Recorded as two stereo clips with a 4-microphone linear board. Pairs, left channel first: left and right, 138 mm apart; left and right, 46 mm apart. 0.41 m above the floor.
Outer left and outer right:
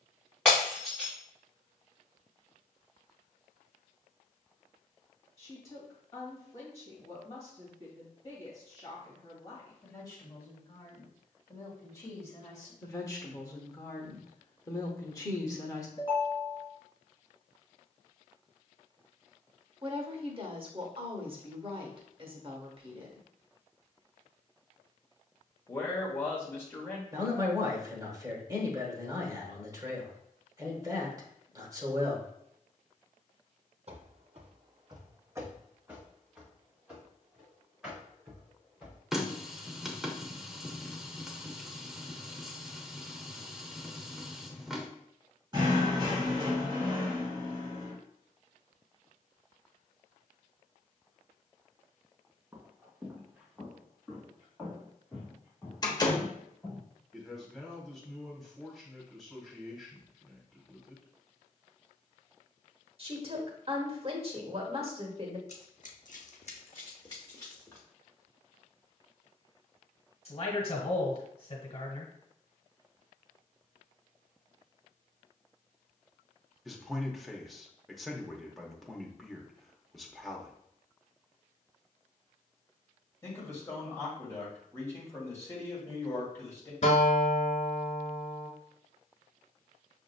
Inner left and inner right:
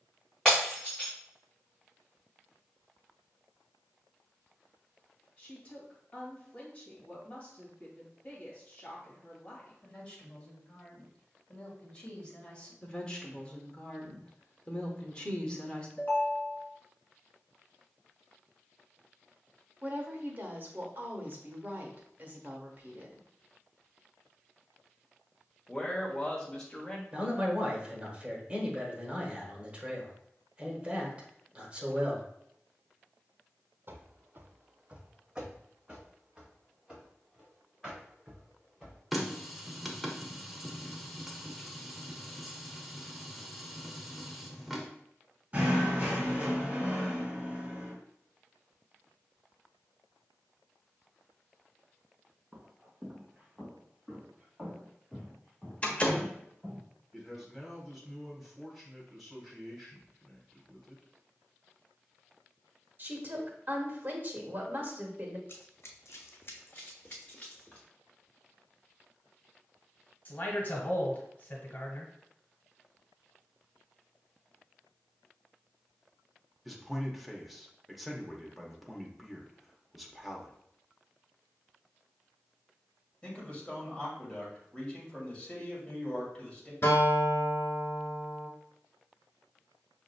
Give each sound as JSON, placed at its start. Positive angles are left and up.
{"t": 0.5, "sound": "breaking glass", "side_deg": 5, "distance_m": 2.5}
{"t": 5.4, "sound": "a woman speaking", "side_deg": 25, "distance_m": 2.0}
{"t": 9.8, "sound": "a woman speaking", "side_deg": 20, "distance_m": 2.0}
{"t": 12.8, "sound": "a woman speaking", "side_deg": 25, "distance_m": 0.9}
{"t": 16.0, "sound": "a ringtone", "side_deg": 40, "distance_m": 1.7}
{"t": 19.8, "sound": "a woman speaking", "side_deg": -40, "distance_m": 1.1}
{"t": 25.7, "sound": "a man speaking", "side_deg": 20, "distance_m": 1.1}
{"t": 27.1, "sound": "a man speaking", "side_deg": -25, "distance_m": 1.0}
{"t": 33.9, "sound": "running footsteps", "side_deg": -50, "distance_m": 0.6}
{"t": 39.1, "sound": "a running tap", "side_deg": 0, "distance_m": 0.7}
{"t": 45.5, "sound": "knocking", "side_deg": -30, "distance_m": 2.0}
{"t": 52.5, "sound": "footsteps", "side_deg": -15, "distance_m": 0.8}
{"t": 55.8, "sound": "a door slam", "side_deg": 30, "distance_m": 1.0}
{"t": 57.1, "sound": "a man speaking", "side_deg": 0, "distance_m": 1.1}
{"t": 63.0, "sound": "a woman speaking", "side_deg": -45, "distance_m": 1.4}
{"t": 65.5, "sound": "running footsteps", "side_deg": 50, "distance_m": 1.1}
{"t": 70.2, "sound": "a man speaking", "side_deg": 45, "distance_m": 1.3}
{"t": 76.7, "sound": "a man speaking", "side_deg": 0, "distance_m": 0.8}
{"t": 83.2, "sound": "a man speaking", "side_deg": 20, "distance_m": 2.0}
{"t": 86.8, "sound": "a guitar", "side_deg": 55, "distance_m": 1.1}